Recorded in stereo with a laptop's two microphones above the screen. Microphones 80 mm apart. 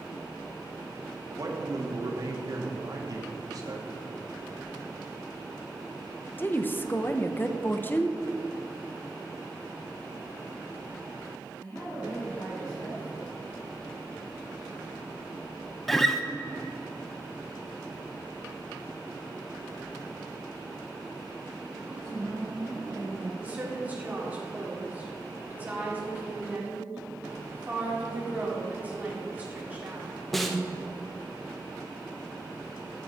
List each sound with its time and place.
1.3 s a man speaking: 50° right (ahead or behind), 1.4 m
6.4 s a woman speaking: 25° left (ahead or behind), 0.6 m
11.6 s a man speaking: 50° left (ahead or behind), 3.5 m
15.9 s a guitar: 5° left (ahead or behind), 0.6 m
21.9 s a woman speaking: 20° left (ahead or behind), 3.5 m
23.4 s a woman speaking: 20° right (ahead or behind), 2.5 m
30.3 s a snare drum: centre (ahead or behind), 0.9 m